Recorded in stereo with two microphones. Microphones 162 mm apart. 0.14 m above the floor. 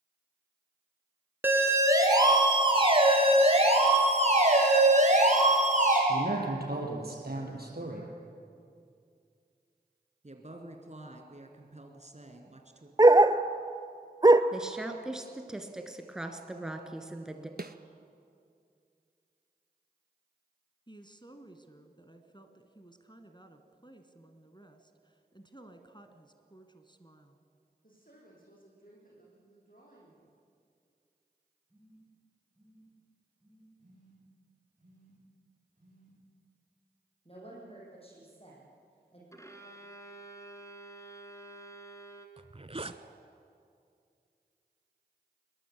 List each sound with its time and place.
1.4 s a siren: 10° right (ahead or behind), 2.5 m; by 6.0 s 50° right (ahead or behind), 5.5 m
6.1 s a man speaking: 65° right (ahead or behind), 4 m
10.2 s a woman speaking: 40° right (ahead or behind), 2.5 m
13.0 s a dog barking: 25° right (ahead or behind), 0.7 m
14.5 s a woman speaking: 5° right (ahead or behind), 2.0 m
17.6 s a snare drum: 65° right (ahead or behind), 0.9 m
20.9 s a woman speaking: 25° left (ahead or behind), 1.6 m
27.8 s a woman speaking: 55° left (ahead or behind), 7 m
31.7 s a phone buzzing: 10° right (ahead or behind), 7.5 m
33.8 s a phone buzzing: 45° right (ahead or behind), 9.5 m
37.2 s a woman speaking: 35° left (ahead or behind), 7.5 m
39.3 s a violin: 20° left (ahead or behind), 1.8 m
42.4 s a zipper: 35° right (ahead or behind), 0.8 m